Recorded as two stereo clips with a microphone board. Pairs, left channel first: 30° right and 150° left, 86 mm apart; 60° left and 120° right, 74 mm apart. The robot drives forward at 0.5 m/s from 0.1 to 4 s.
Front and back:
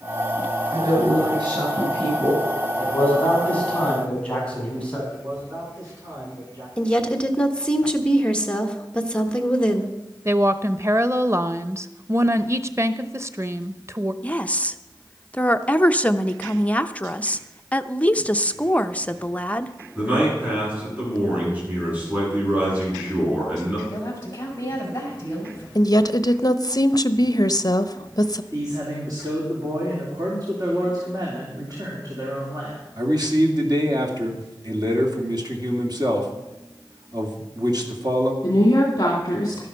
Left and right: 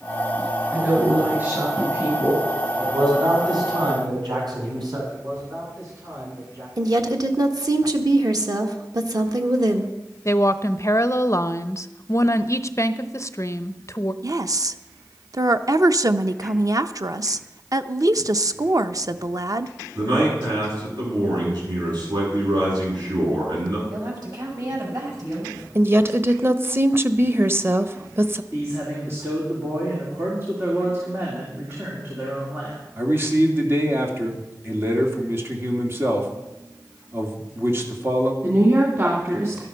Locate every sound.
0.7 s a woman speaking: straight behind, 5.5 m
2.8 s a man speaking: 100° right, 6 m; by 5.0 s 105° right, 6.5 m
5.1 s a man speaking: 160° right, 9 m
6.8 s a woman speaking: 105° right, 1.4 m
10.2 s a woman speaking: 100° left, 0.7 m
14.2 s a woman speaking: 100° right, 0.6 m
19.9 s a man speaking: 140° right, 9 m
23.9 s a woman speaking: 85° right, 6 m
25.8 s a woman speaking: 65° right, 0.8 m
28.5 s a man speaking: 175° right, 3 m
33.0 s a man speaking: 175° right, 2.5 m
38.4 s a woman speaking: 70° right, 2 m